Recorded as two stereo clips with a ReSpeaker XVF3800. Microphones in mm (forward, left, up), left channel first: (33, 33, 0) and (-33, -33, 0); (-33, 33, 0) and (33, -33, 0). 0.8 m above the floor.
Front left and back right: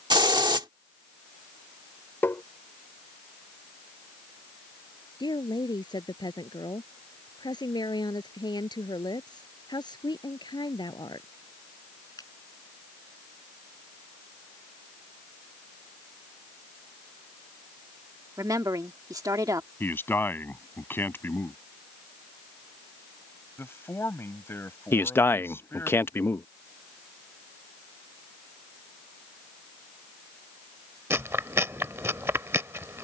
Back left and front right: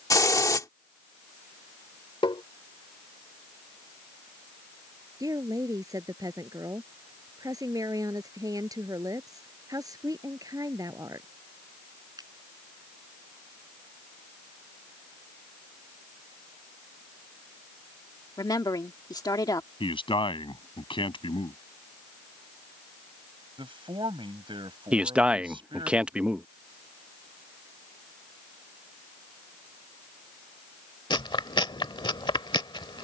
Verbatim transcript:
"Dear lady," said the peasant girl, pressing Mariana's hand to her lips, "how sweet and kind thou art." Remembering, he started up. "He is dying and can't be moved." The forming, therefore, he is dying and can't be moved.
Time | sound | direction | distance
0.1 | a hiss | 170° right | ?
2.2 | tapping | 110° left | ?
5.2 | a woman speaking | 5° left | ?
12.2 | a finger snap | straight ahead | ?
18.4 | a woman speaking | straight behind | ?
19.8 | a man speaking | 110° left | ?
23.6 | a man speaking | 20° right | ?
24.9 | a man speaking | 20° left | ?
31.1 | chewing | 165° left | ?